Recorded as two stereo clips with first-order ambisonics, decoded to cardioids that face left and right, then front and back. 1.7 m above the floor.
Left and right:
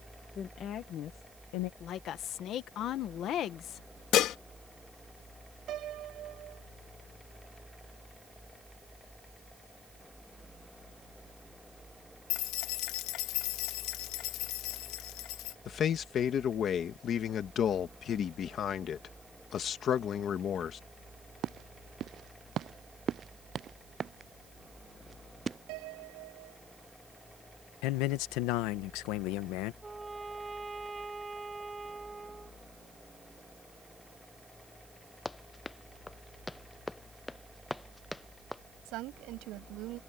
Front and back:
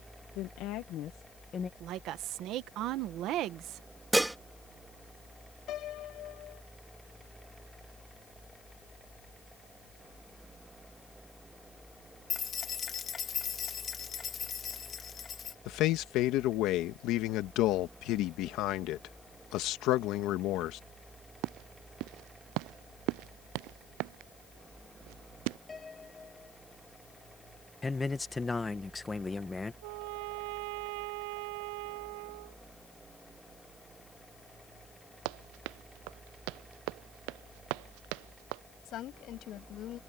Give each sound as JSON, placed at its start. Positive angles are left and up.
{"t": 0.3, "sound": "a woman speaking", "azimuth_deg": 30}
{"t": 1.8, "sound": "a woman speaking", "azimuth_deg": 140}
{"t": 4.1, "sound": "dishes clattering", "azimuth_deg": 100}
{"t": 5.7, "sound": "a piano", "azimuth_deg": -45}
{"t": 12.3, "sound": "keys jangling", "azimuth_deg": 70}
{"t": 15.7, "sound": "a man speaking", "azimuth_deg": 35}
{"t": 21.4, "sound": "footsteps", "azimuth_deg": -145}
{"t": 25.7, "sound": "a piano", "azimuth_deg": -80}
{"t": 27.8, "sound": "a man speaking", "azimuth_deg": 80}
{"t": 29.8, "sound": "a trumpet", "azimuth_deg": -175}
{"t": 35.2, "sound": "running footsteps", "azimuth_deg": 165}
{"t": 38.9, "sound": "a woman speaking", "azimuth_deg": -50}